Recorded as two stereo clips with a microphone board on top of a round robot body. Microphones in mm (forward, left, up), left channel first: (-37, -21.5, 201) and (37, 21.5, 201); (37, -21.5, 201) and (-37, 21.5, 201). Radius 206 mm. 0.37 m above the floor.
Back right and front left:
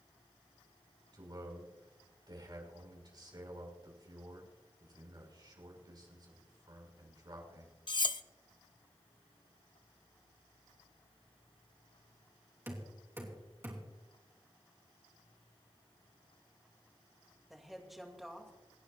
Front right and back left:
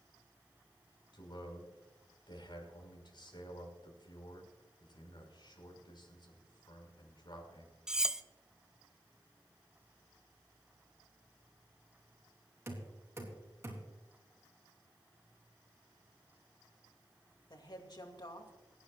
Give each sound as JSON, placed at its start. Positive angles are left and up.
{"t": 1.1, "sound": "a man speaking", "azimuth_deg": -5, "distance_m": 5.5}
{"t": 7.9, "sound": "cutlery clinking", "azimuth_deg": -130, "distance_m": 0.8}
{"t": 12.7, "sound": "knocking", "azimuth_deg": 90, "distance_m": 3.5}
{"t": 17.5, "sound": "a woman speaking", "azimuth_deg": -60, "distance_m": 2.5}